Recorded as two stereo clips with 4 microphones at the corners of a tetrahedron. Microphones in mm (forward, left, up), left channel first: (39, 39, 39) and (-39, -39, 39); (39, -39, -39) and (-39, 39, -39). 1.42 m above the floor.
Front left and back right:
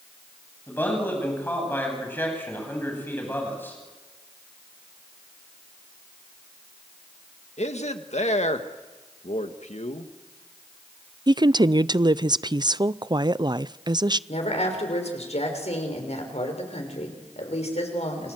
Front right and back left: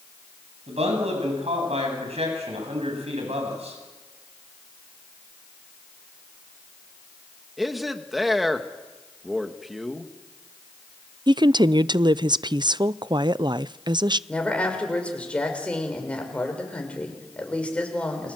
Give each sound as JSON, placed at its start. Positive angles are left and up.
{"t": 0.7, "sound": "a man speaking", "azimuth_deg": 115, "distance_m": 9.0}
{"t": 7.6, "sound": "a man speaking", "azimuth_deg": 45, "distance_m": 1.8}
{"t": 11.3, "sound": "a woman speaking", "azimuth_deg": 175, "distance_m": 0.5}
{"t": 14.3, "sound": "a woman speaking", "azimuth_deg": 35, "distance_m": 5.5}